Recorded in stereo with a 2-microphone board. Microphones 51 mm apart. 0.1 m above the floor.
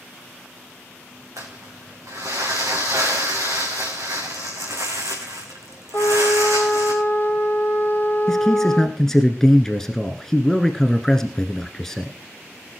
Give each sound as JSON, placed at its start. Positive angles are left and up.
{"t": 1.4, "sound": "crumpling", "side_deg": -80, "distance_m": 3.5}
{"t": 5.9, "sound": "a trumpet", "side_deg": 45, "distance_m": 1.4}
{"t": 8.3, "sound": "a man speaking", "side_deg": 10, "distance_m": 1.1}